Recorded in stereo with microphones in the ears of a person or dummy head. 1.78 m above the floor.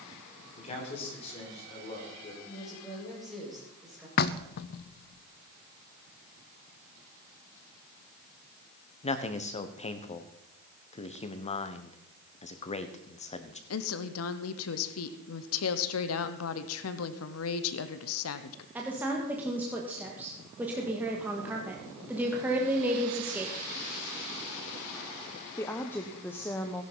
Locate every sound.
0.6 s a man speaking: 35° left (ahead or behind), 5 m
2.5 s a woman speaking: centre (ahead or behind), 7.5 m
4.2 s knocking: 55° left (ahead or behind), 0.6 m
9.0 s a man speaking: 30° left (ahead or behind), 1.3 m
13.7 s a woman speaking: 80° left, 1.0 m
18.8 s a woman speaking: 10° right (ahead or behind), 1.9 m
25.6 s a woman speaking: 10° left (ahead or behind), 1.0 m